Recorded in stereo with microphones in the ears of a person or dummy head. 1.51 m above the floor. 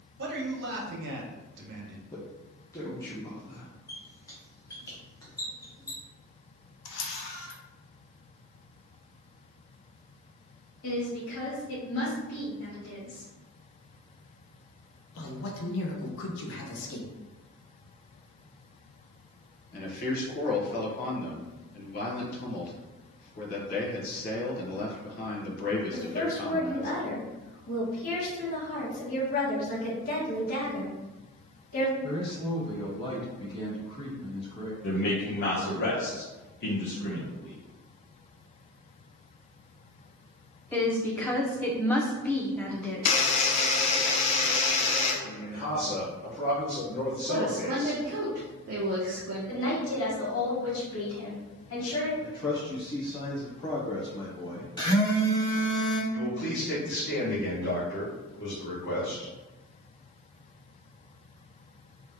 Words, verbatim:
What are you laughing at? Demanded Dochimama. It is because it must be that it is. By what miracle could you have escaped? And a fierce quarrel fell upon them, in violent tumult, for that they had sailed and left behind the bravest of their comrades. The first word you utter will pierce through the hearts of your brothers like a deadly dagger. They're... Very slowly a light began to creep in his grave. They're making mass arrests indiscriminately. It is because it must be that it is. In Lhasa, a province of North Celebes. What a splendid coat, they will exclaim. The knight did as the old witch breed him. And sure... I trust you see signs of progress, my boy. You will please take the stand again, Doctor, was the request.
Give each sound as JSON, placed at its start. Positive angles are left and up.
{"t": 0.2, "sound": "a man speaking", "side_deg": -60, "distance_m": 1.1}
{"t": 2.1, "sound": "a man speaking", "side_deg": 15, "distance_m": 0.6}
{"t": 3.9, "sound": "a squeak", "side_deg": 20, "distance_m": 0.9}
{"t": 6.8, "sound": "a camera shutter", "side_deg": 70, "distance_m": 0.9}
{"t": 10.8, "sound": "a woman speaking", "side_deg": 75, "distance_m": 1.9}
{"t": 15.2, "sound": "a man speaking", "side_deg": 65, "distance_m": 0.9}
{"t": 19.7, "sound": "a man speaking", "side_deg": 50, "distance_m": 1.1}
{"t": 25.9, "sound": "a woman speaking", "side_deg": 45, "distance_m": 1.5}
{"t": 32.0, "sound": "a man speaking", "side_deg": 25, "distance_m": 1.5}
{"t": 34.8, "sound": "a man speaking", "side_deg": 55, "distance_m": 0.8}
{"t": 40.7, "sound": "a woman speaking", "side_deg": 5, "distance_m": 0.6}
{"t": 43.0, "sound": "a buzzer", "side_deg": 35, "distance_m": 0.7}
{"t": 45.2, "sound": "a man speaking", "side_deg": 45, "distance_m": 1.1}
{"t": 47.3, "sound": "a woman speaking", "side_deg": -50, "distance_m": 0.7}
{"t": 49.5, "sound": "a woman speaking", "side_deg": 75, "distance_m": 1.5}
{"t": 52.2, "sound": "a man speaking", "side_deg": 25, "distance_m": 0.6}
{"t": 54.8, "sound": "a phone buzzing", "side_deg": 25, "distance_m": 0.7}
{"t": 56.1, "sound": "a man speaking", "side_deg": 60, "distance_m": 1.4}